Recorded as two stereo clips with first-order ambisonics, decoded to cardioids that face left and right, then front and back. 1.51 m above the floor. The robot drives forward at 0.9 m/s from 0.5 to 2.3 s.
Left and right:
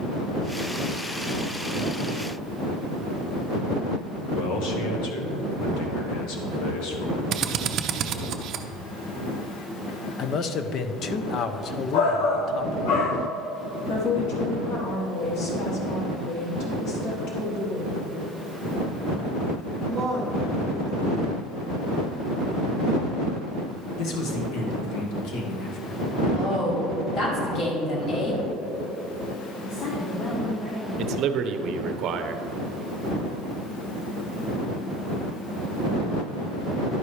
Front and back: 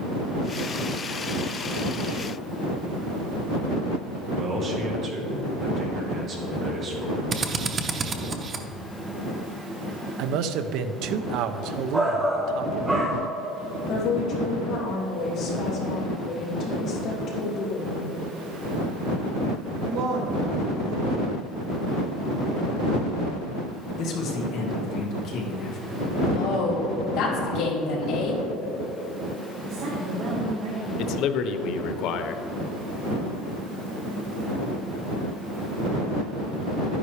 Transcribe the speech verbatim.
Well, she answered, lifting her handsome face forward. I must have been two hours away on top of her. Beverly turned her arm away spasmodically and took a step toward the window. Come on. This was the end of Phantom King after. Oh, that's the game then, eh? It's liberty we require.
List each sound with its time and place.
4.3 s a man speaking: 120° left, 1.9 m
7.3 s a drill: 120° right, 0.6 m
10.2 s a man speaking: 145° left, 0.6 m
11.9 s a shout: 100° left, 1.0 m
13.9 s a woman speaking: 50° left, 3 m
19.9 s a man speaking: 170° right, 2 m
24.0 s a man speaking: 45° left, 1.9 m
26.4 s a woman speaking: 40° left, 3 m
29.6 s a woman speaking: 135° left, 2.5 m
31.0 s a man speaking: 45° right, 0.7 m